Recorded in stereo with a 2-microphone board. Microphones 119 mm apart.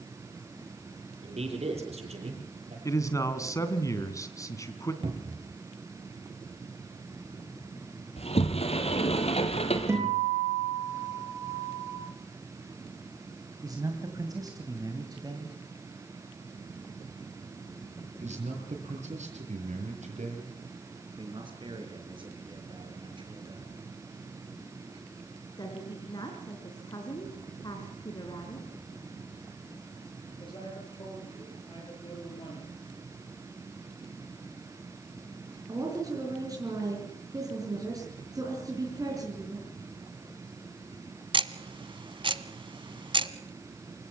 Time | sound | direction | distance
1.2 | a man speaking | 60° right (ahead or behind) | 9.5 m
2.9 | a man speaking | 25° left (ahead or behind) | 3 m
5.0 | a cupboard door | 45° right (ahead or behind) | 2.5 m
8.2 | a sliding door | 55° left (ahead or behind) | 2 m
9.9 | a guitar | 20° right (ahead or behind) | 8.5 m
13.6 | a man speaking | 30° right (ahead or behind) | 3 m
18.2 | a man speaking | 75° right (ahead or behind) | 7 m
21.2 | a man speaking | 45° right (ahead or behind) | 6 m
25.6 | a woman speaking | 35° left (ahead or behind) | 4 m
30.4 | a man speaking | 40° left (ahead or behind) | 8.5 m
35.7 | a woman speaking | 30° right (ahead or behind) | 5.5 m
41.3 | ticking | 45° right (ahead or behind) | 1.1 m